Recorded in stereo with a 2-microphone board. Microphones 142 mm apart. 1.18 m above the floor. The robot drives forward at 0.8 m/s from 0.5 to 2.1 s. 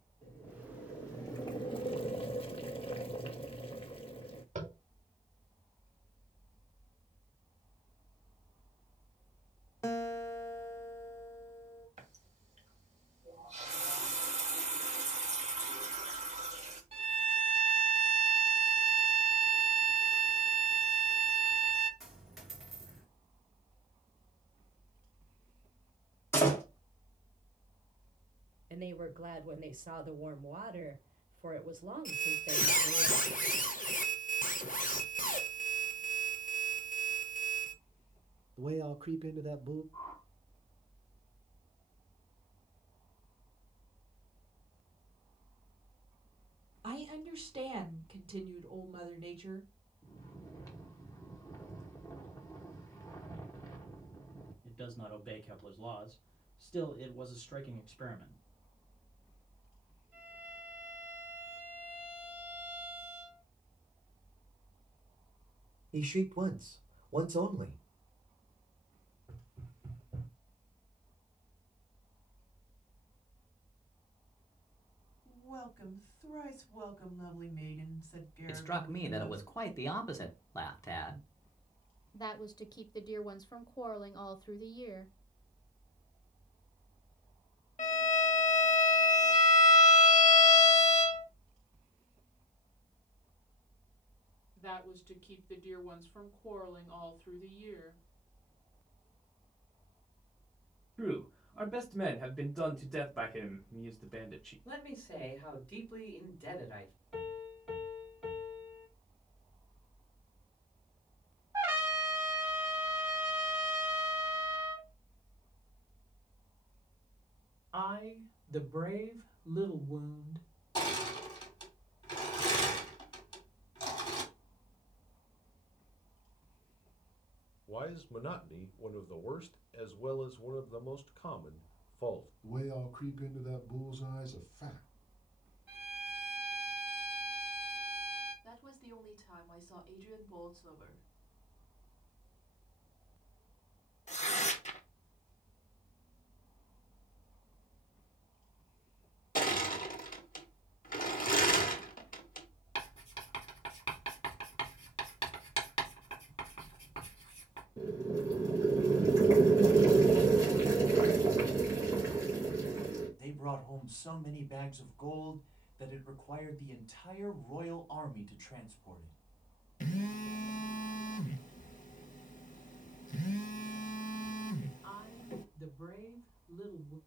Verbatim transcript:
And they were glad when they saw the warm water, for it was long since they had bathed. The way I'll creep into that book. I understand, continued Old Mother Nature. It does not obey Kepler's laws. Still, it was a striking experiment. He shrieked once, once only. Welcome, thrice welcome, lovely maiden, said Garrett. It struck me that it was quite the opposite, laughed Tad. That was to keep the dear ones from quarreling all through the year. That was to keep the dear ones from quarreling all through the year. True. Our best men have been done to death by him, mused the bandit chief. Let me say how deeply indebted I... I, the brave little wound... Why is monotony one of the worst as well as one of the most common faults? The way I'll creep into that bullseye is a fact. That was the only time I saw Adrian Bolsover. So many bags of gold that it required the entire royal army to transport it. I, the brave little...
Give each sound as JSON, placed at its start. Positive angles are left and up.
{"t": 0.2, "sound": "boiling", "side_deg": 15, "distance_m": 1.4}
{"t": 4.5, "sound": "tapping", "side_deg": -55, "distance_m": 1.2}
{"t": 9.8, "sound": "a guitar", "side_deg": 20, "distance_m": 0.7}
{"t": 12.0, "sound": "a running tap", "side_deg": -50, "distance_m": 1.2}
{"t": 16.9, "sound": "a violin", "side_deg": -40, "distance_m": 0.9}
{"t": 22.0, "sound": "a dropped coin", "side_deg": 0, "distance_m": 2.5}
{"t": 26.3, "sound": "a door slam", "side_deg": 15, "distance_m": 1.2}
{"t": 28.7, "sound": "a woman speaking", "side_deg": -70, "distance_m": 1.0}
{"t": 32.0, "sound": "a squeak", "side_deg": 70, "distance_m": 0.6}
{"t": 38.6, "sound": "a man speaking", "side_deg": -45, "distance_m": 0.6}
{"t": 39.9, "sound": "a whoosh", "side_deg": 25, "distance_m": 1.8}
{"t": 46.8, "sound": "a woman speaking", "side_deg": -40, "distance_m": 1.5}
{"t": 50.0, "sound": "snoring", "side_deg": 25, "distance_m": 1.1}
{"t": 54.6, "sound": "a man speaking", "side_deg": 10, "distance_m": 2.0}
{"t": 60.1, "sound": "a violin", "side_deg": -15, "distance_m": 1.9}
{"t": 65.9, "sound": "a man speaking", "side_deg": -60, "distance_m": 1.1}
{"t": 69.3, "sound": "knocking", "side_deg": -15, "distance_m": 2.5}
{"t": 75.2, "sound": "a woman speaking", "side_deg": 15, "distance_m": 3.5}
{"t": 78.5, "sound": "a man speaking", "side_deg": 20, "distance_m": 1.1}
{"t": 82.1, "sound": "a woman speaking", "side_deg": 30, "distance_m": 0.5}
{"t": 87.8, "sound": "a violin", "side_deg": 55, "distance_m": 0.7}
{"t": 94.6, "sound": "a woman speaking", "side_deg": 15, "distance_m": 2.5}
{"t": 101.0, "sound": "a man speaking", "side_deg": 0, "distance_m": 1.3}
{"t": 104.7, "sound": "a man speaking", "side_deg": 15, "distance_m": 3.0}
{"t": 107.1, "sound": "a piano", "side_deg": 0, "distance_m": 2.0}
{"t": 111.5, "sound": "a trumpet", "side_deg": -20, "distance_m": 2.5}
{"t": 117.7, "sound": "a woman speaking", "side_deg": -25, "distance_m": 1.7}
{"t": 120.8, "sound": "crushing", "side_deg": 35, "distance_m": 2.0}
{"t": 127.7, "sound": "a man speaking", "side_deg": 40, "distance_m": 0.9}
{"t": 132.4, "sound": "a man speaking", "side_deg": 30, "distance_m": 2.0}
{"t": 135.7, "sound": "a violin", "side_deg": -10, "distance_m": 3.0}
{"t": 138.4, "sound": "a woman speaking", "side_deg": 10, "distance_m": 3.5}
{"t": 144.1, "sound": "tearing paper", "side_deg": 55, "distance_m": 0.6}
{"t": 149.3, "sound": "crushing", "side_deg": 70, "distance_m": 1.0}
{"t": 152.8, "sound": "writing", "side_deg": 40, "distance_m": 2.0}
{"t": 157.8, "sound": "boiling", "side_deg": -20, "distance_m": 2.5}
{"t": 163.2, "sound": "a man speaking", "side_deg": 30, "distance_m": 2.0}
{"t": 169.8, "sound": "a phone buzzing", "side_deg": 65, "distance_m": 0.5}
{"t": 174.8, "sound": "a woman speaking", "side_deg": 20, "distance_m": 3.5}